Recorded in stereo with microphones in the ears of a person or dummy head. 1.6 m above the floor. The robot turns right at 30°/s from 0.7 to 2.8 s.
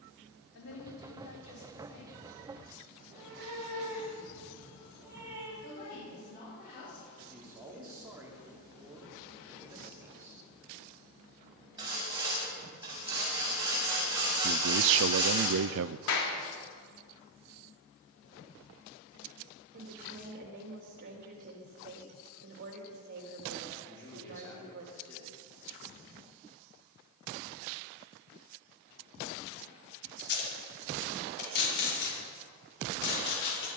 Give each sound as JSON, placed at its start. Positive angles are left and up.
{"t": 0.6, "sound": "a woman speaking", "azimuth_deg": 70, "distance_m": 4.5}
{"t": 2.9, "sound": "a cat meowing", "side_deg": -10, "distance_m": 6.5}
{"t": 5.6, "sound": "a woman speaking", "side_deg": 50, "distance_m": 5.5}
{"t": 7.2, "sound": "a man speaking", "side_deg": -10, "distance_m": 3.5}
{"t": 11.8, "sound": "sawing", "side_deg": -20, "distance_m": 6.5}
{"t": 14.4, "sound": "a man speaking", "side_deg": -75, "distance_m": 0.5}
{"t": 16.1, "sound": "a clap", "side_deg": 75, "distance_m": 2.5}
{"t": 19.7, "sound": "a woman speaking", "side_deg": -50, "distance_m": 3.5}
{"t": 23.8, "sound": "a man speaking", "side_deg": 15, "distance_m": 4.0}
{"t": 30.2, "sound": "tape being pulled", "side_deg": 55, "distance_m": 5.5}